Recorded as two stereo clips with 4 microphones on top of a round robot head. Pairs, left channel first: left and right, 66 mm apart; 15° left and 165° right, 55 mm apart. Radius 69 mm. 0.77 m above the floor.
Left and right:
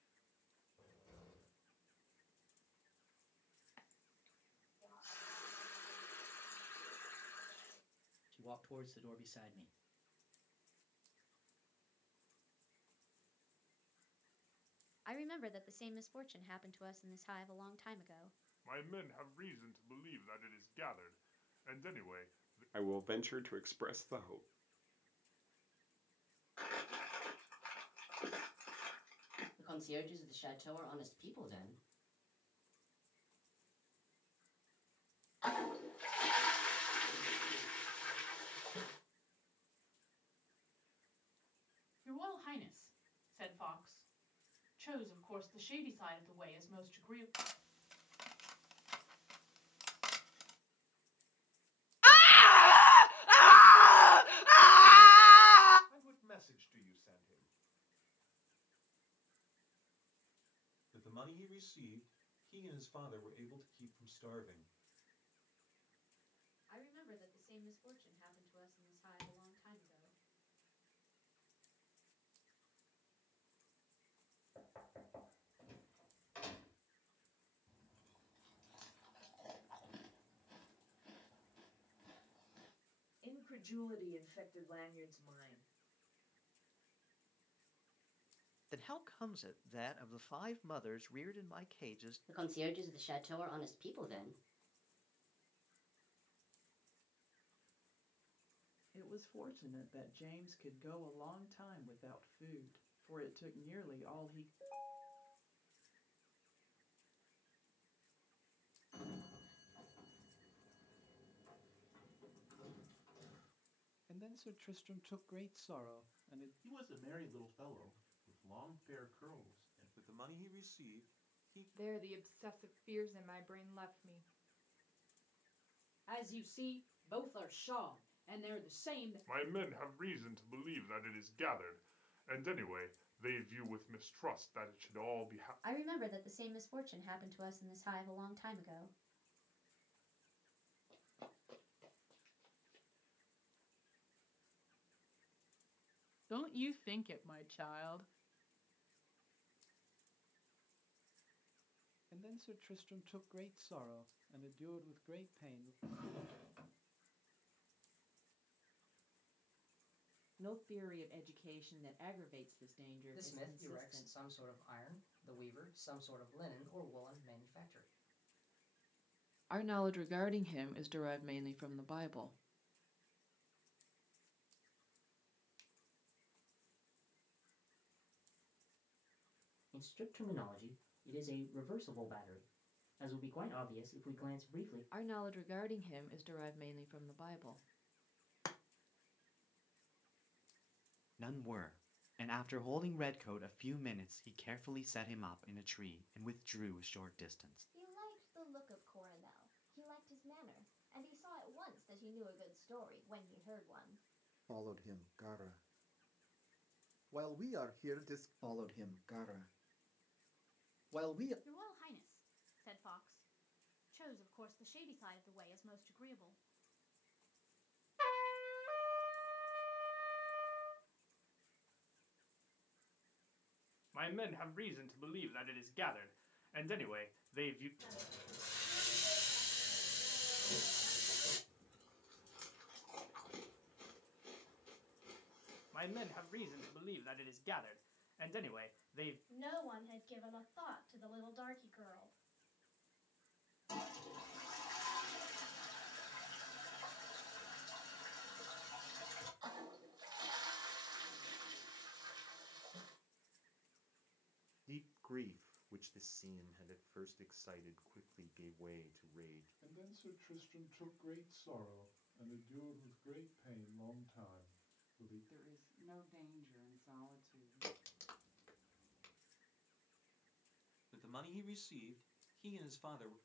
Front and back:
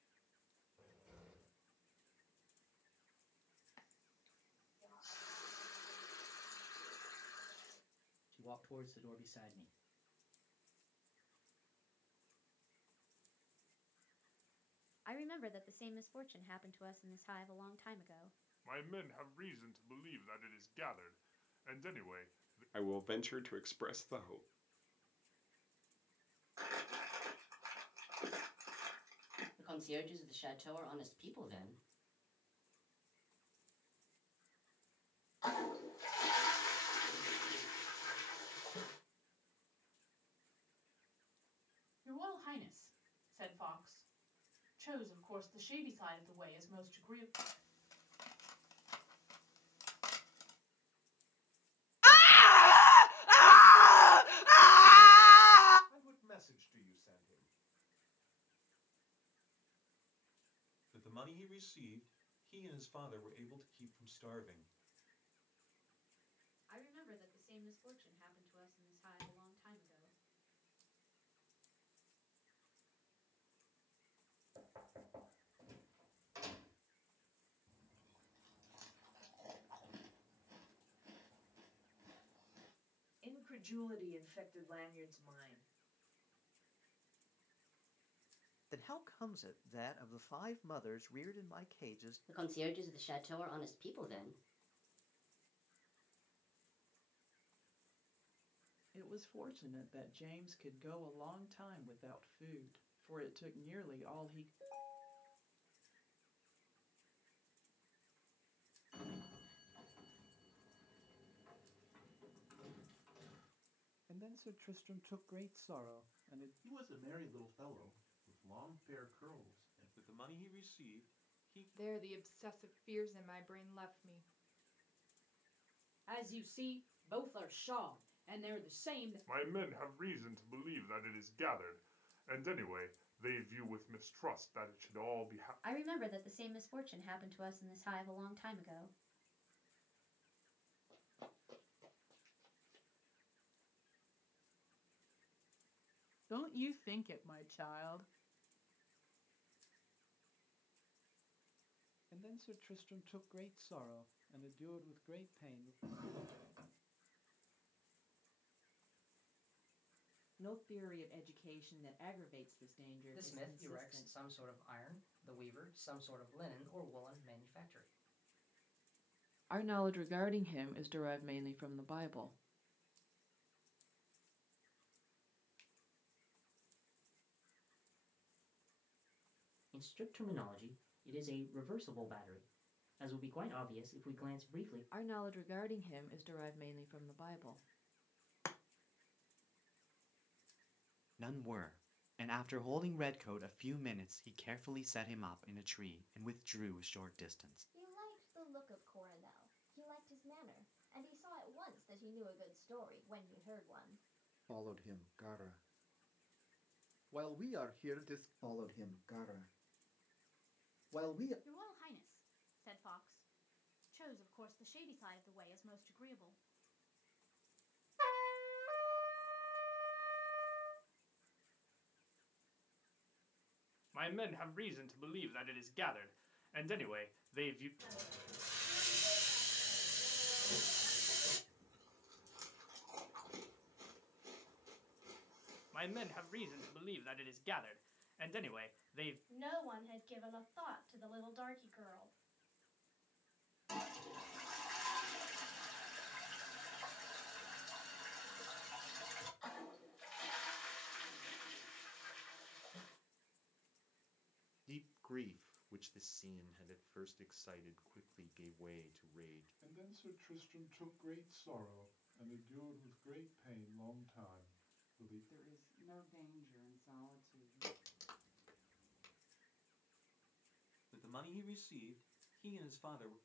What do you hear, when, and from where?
0.8 s a cupboard door: 125° left, 2 m
3.8 s a running tap: 35° left, 0.6 m
8.3 s a man speaking: 10° left, 0.9 m
15.1 s a woman speaking: 10° left, 0.5 m
18.6 s a man speaking: 90° left, 0.7 m
22.7 s a man speaking: 55° right, 0.7 m
26.6 s crumpling: 165° left, 1.5 m
29.6 s a woman speaking: 125° left, 2.5 m
35.4 s a toilet flushing: 20° left, 0.5 m
42.0 s a woman speaking: 175° left, 2 m
47.3 s cutlery clinking: 5° right, 0.7 m
52.0 s a scream: 35° left, 0.5 m
55.9 s a man speaking: 20° left, 1.6 m
60.9 s a man speaking: 100° left, 1.8 m
66.7 s a woman speaking: 120° left, 2.5 m
69.2 s tapping: 5° left, 1.3 m
74.5 s knocking: 165° left, 1.9 m
77.7 s chewing: 175° left, 0.7 m
83.2 s a woman speaking: 115° left, 2.5 m
88.7 s a man speaking: 15° left, 0.5 m
92.3 s a woman speaking: 35° right, 1.0 m
98.9 s a woman speaking: 125° left, 1.1 m
104.6 s a ringtone: 160° left, 1.8 m
108.9 s a sliding door: 110° left, 1.5 m
114.1 s a man speaking: 175° right, 0.5 m
116.6 s a man speaking: straight behind, 1.7 m
120.0 s a man speaking: 50° right, 0.7 m
121.8 s a woman speaking: 60° right, 1.0 m
126.1 s a woman speaking: 145° left, 1.6 m
129.3 s a man speaking: 155° right, 0.8 m
135.6 s a woman speaking: 100° right, 0.9 m
140.9 s running footsteps: 120° right, 1.0 m; by 142.8 s 160° left, 1.9 m
146.3 s a woman speaking: 25° left, 0.5 m
152.1 s a man speaking: 30° right, 0.6 m
155.8 s a drawer: 170° right, 1.0 m
160.4 s a woman speaking: 30° right, 0.8 m
163.1 s a man speaking: 80° left, 1.9 m
169.5 s a woman speaking: 155° right, 0.6 m
175.6 s a finger snap: 55° right, 1.0 m
179.7 s a man speaking: 125° left, 1.3 m
184.9 s a woman speaking: 35° left, 0.6 m
188.4 s chopping: 55° left, 0.5 m
191.2 s a man speaking: 140° left, 0.6 m
197.7 s a woman speaking: 145° right, 0.9 m
204.5 s a man speaking: 110° right, 0.5 m
208.4 s a man speaking: straight ahead, 1.0 m
211.4 s a woman speaking: 45° left, 1.0 m
218.0 s a trumpet: 170° right, 1.1 m
223.9 s a man speaking: 85° left, 1.0 m
227.8 s a hiss: 145° left, 2.0 m
231.5 s chewing: 170° left, 1.4 m
235.7 s a man speaking: 85° left, 0.7 m
239.3 s a woman speaking: 125° left, 2.5 m
243.7 s a toilet flushing: 105° left, 2 m
249.4 s a toilet flushing: 65° right, 0.8 m
254.7 s a man speaking: 90° right, 0.7 m
259.6 s a man speaking: 120° left, 2.5 m
265.3 s a woman speaking: 20° right, 1.2 m
267.6 s a crack: 30° left, 1.5 m
270.9 s a man speaking: 10° left, 1.1 m